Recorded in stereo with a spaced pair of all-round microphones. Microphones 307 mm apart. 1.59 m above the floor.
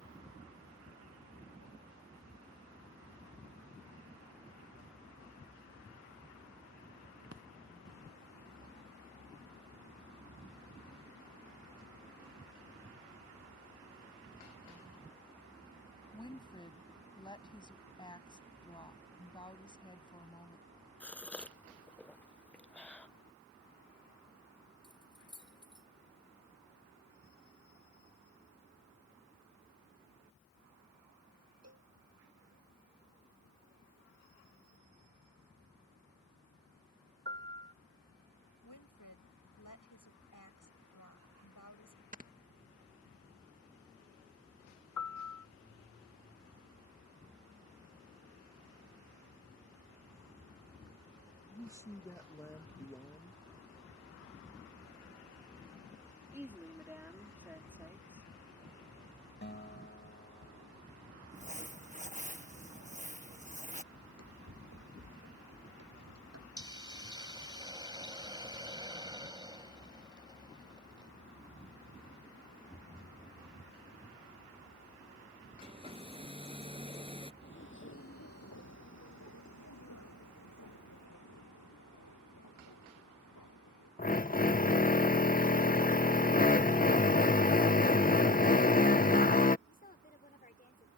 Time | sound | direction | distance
7.3 | a splash | 50° right (ahead or behind) | ?
16.1 | a woman speaking | 15° left (ahead or behind) | ?
21.0 | a gasp | 5° left (ahead or behind) | ?
24.8 | keys jangling | 15° right (ahead or behind) | ?
31.6 | a cowbell | 55° right (ahead or behind) | ?
37.2 | a piano | 15° left (ahead or behind) | ?
38.6 | a woman speaking | 80° left | ?
42.1 | snoring | 25° right (ahead or behind) | ?
45.0 | a piano | 70° left (ahead or behind) | ?
51.5 | a man speaking | 10° left (ahead or behind) | ?
56.3 | a woman speaking | 5° right (ahead or behind) | ?
59.4 | a guitar | 35° left (ahead or behind) | ?
61.3 | crumpling | 25° right (ahead or behind) | ?
63.9 | running footsteps | 55° right (ahead or behind) | ?
66.6 | a hiss | 15° right (ahead or behind) | ?
72.7 | a thud | centre (ahead or behind) | ?
75.6 | a hair dryer | 20° right (ahead or behind) | ?
77.4 | footsteps | 35° left (ahead or behind) | ?
84.0 | a drill | 30° left (ahead or behind) | ?
89.7 | a woman speaking | 25° left (ahead or behind) | ?